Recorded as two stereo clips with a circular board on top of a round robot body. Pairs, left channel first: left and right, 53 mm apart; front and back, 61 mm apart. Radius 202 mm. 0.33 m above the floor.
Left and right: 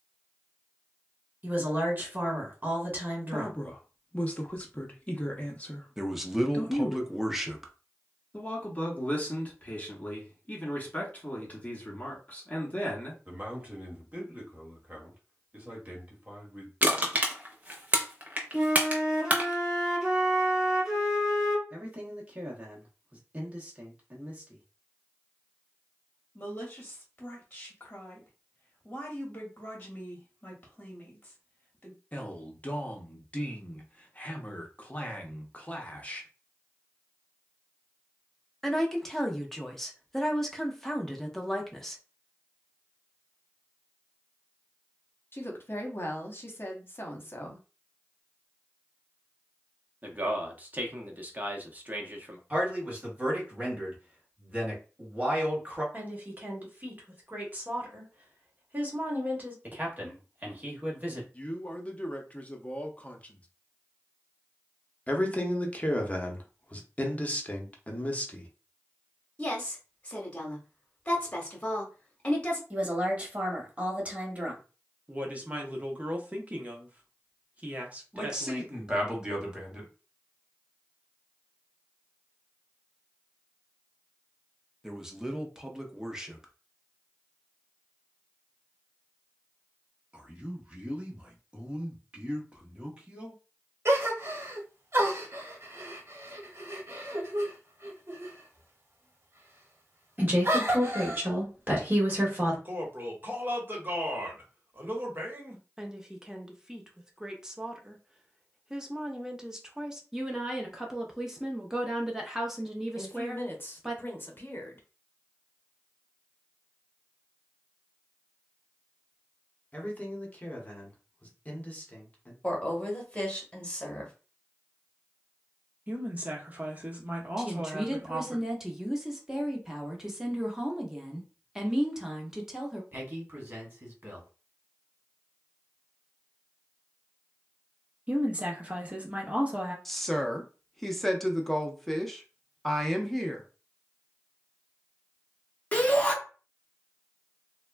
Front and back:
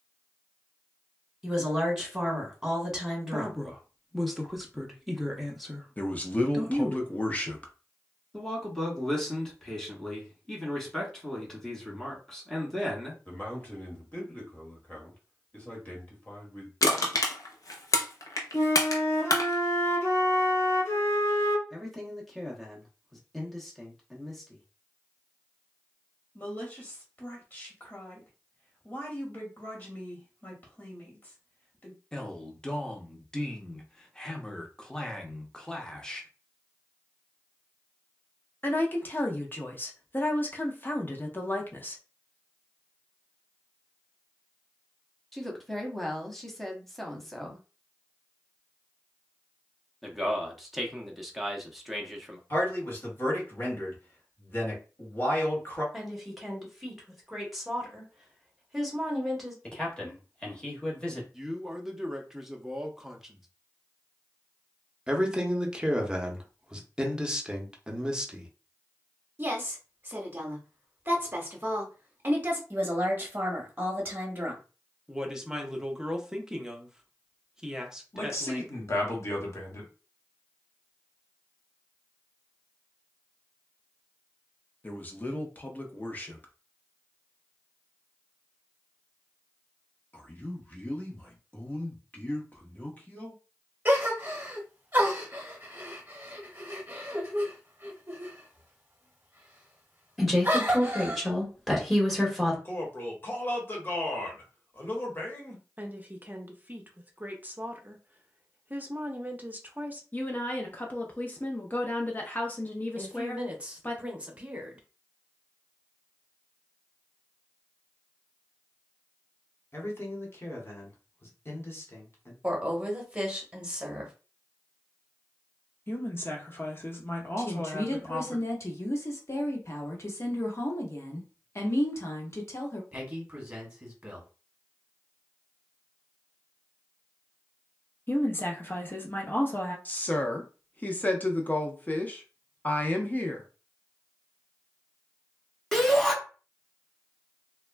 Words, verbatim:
He was a large farmer, all the time drunk. Barbara, was the whispered, eager answer. There was little Don't you? public worship. The Wogglebug listened patiently, even respectfully, to these remarks, and then... The mountain in the biblical account is identified with... Everything in the caravan was indistinct and misty. Malicious sprite, she cried. Why do you begrudge me my playmates? The bell, dong, ding, hammer, clang, clash. And I can tell you, Joyce, that I was confounded at the likeness. She looked very well. She said so-and-so. The gods, taking the disguise of strangers from... Hardly was the verdict rendered, then a wild cry... And if he can defeat with great slaughter, his monument is... The captain, and he who had visited... You are the directors of all conscience. Everything in the caravan was indistinct and misty. Yes, said Adela. That's best of all. And it does... He was a large farmer, all the time drunk. What is my little girl thinking of? He asked. Like Satan, babbled the other bandit. There was little public worship. Are you really my own dear Pinocchio? And Jacob told Rachel that he was her father. Corporal, call out the guard. Another bang? And if he can defeat with great slaughter, his monument is twice... You and I and a couple of policemen will go down to that house in Geneva in Square. In a few minutes, the prince appeared. Everything in the caravan was indistinct and... Pour over the fish and serve. Human sacrifices might also have been offered. She entreated Percinet to use his fairy power to send her home again, and meantime to tell her... Peggy presents his bill. Human sacrifices might also have... Sir, he said to the goldfish, I am here.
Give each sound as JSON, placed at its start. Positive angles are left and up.
{"t": 1.4, "sound": "a woman speaking", "azimuth_deg": -105, "distance_m": 1.7}
{"t": 3.3, "sound": "a woman speaking", "azimuth_deg": 95, "distance_m": 0.8}
{"t": 6.0, "sound": "a man speaking", "azimuth_deg": -10, "distance_m": 0.8}
{"t": 8.3, "sound": "a man speaking", "azimuth_deg": 75, "distance_m": 1.6}
{"t": 13.2, "sound": "a man speaking", "azimuth_deg": -45, "distance_m": 1.7}
{"t": 16.8, "sound": "crushing", "azimuth_deg": -25, "distance_m": 0.6}
{"t": 18.5, "sound": "a flute", "azimuth_deg": -15, "distance_m": 1.3}
{"t": 21.7, "sound": "a man speaking", "azimuth_deg": -80, "distance_m": 1.2}
{"t": 26.4, "sound": "a woman speaking", "azimuth_deg": 35, "distance_m": 1.4}
{"t": 32.1, "sound": "a man speaking", "azimuth_deg": 65, "distance_m": 0.9}
{"t": 38.6, "sound": "a woman speaking", "azimuth_deg": 10, "distance_m": 0.9}
{"t": 45.3, "sound": "a woman speaking", "azimuth_deg": 85, "distance_m": 1.1}
{"t": 50.0, "sound": "a man speaking", "azimuth_deg": -95, "distance_m": 1.0}
{"t": 52.5, "sound": "a man speaking", "azimuth_deg": -35, "distance_m": 2.0}
{"t": 55.9, "sound": "a woman speaking", "azimuth_deg": -95, "distance_m": 1.6}
{"t": 59.6, "sound": "a man speaking", "azimuth_deg": -65, "distance_m": 1.5}
{"t": 61.3, "sound": "a man speaking", "azimuth_deg": 105, "distance_m": 0.8}
{"t": 65.1, "sound": "a man speaking", "azimuth_deg": 120, "distance_m": 1.0}
{"t": 69.4, "sound": "a woman speaking", "azimuth_deg": 150, "distance_m": 1.0}
{"t": 72.7, "sound": "a woman speaking", "azimuth_deg": -135, "distance_m": 1.2}
{"t": 75.1, "sound": "a woman speaking", "azimuth_deg": -110, "distance_m": 1.0}
{"t": 78.1, "sound": "a man speaking", "azimuth_deg": -15, "distance_m": 1.4}
{"t": 84.8, "sound": "a man speaking", "azimuth_deg": -20, "distance_m": 0.9}
{"t": 90.1, "sound": "a man speaking", "azimuth_deg": -40, "distance_m": 1.3}
{"t": 93.8, "sound": "a gasp", "azimuth_deg": -120, "distance_m": 1.1}
{"t": 100.2, "sound": "a woman speaking", "azimuth_deg": -90, "distance_m": 1.6}
{"t": 102.7, "sound": "a man speaking", "azimuth_deg": -45, "distance_m": 1.3}
{"t": 105.8, "sound": "a woman speaking", "azimuth_deg": -155, "distance_m": 0.9}
{"t": 110.1, "sound": "a woman speaking", "azimuth_deg": -15, "distance_m": 0.9}
{"t": 113.0, "sound": "a woman speaking", "azimuth_deg": 120, "distance_m": 1.2}
{"t": 119.7, "sound": "a man speaking", "azimuth_deg": 40, "distance_m": 1.4}
{"t": 122.4, "sound": "a woman speaking", "azimuth_deg": 125, "distance_m": 1.4}
{"t": 125.9, "sound": "a woman speaking", "azimuth_deg": -35, "distance_m": 1.2}
{"t": 127.4, "sound": "a woman speaking", "azimuth_deg": -10, "distance_m": 1.1}
{"t": 132.9, "sound": "a man speaking", "azimuth_deg": -120, "distance_m": 1.7}
{"t": 138.1, "sound": "a woman speaking", "azimuth_deg": -35, "distance_m": 1.0}
{"t": 139.8, "sound": "a woman speaking", "azimuth_deg": 10, "distance_m": 0.8}
{"t": 145.7, "sound": "a shout", "azimuth_deg": 75, "distance_m": 1.6}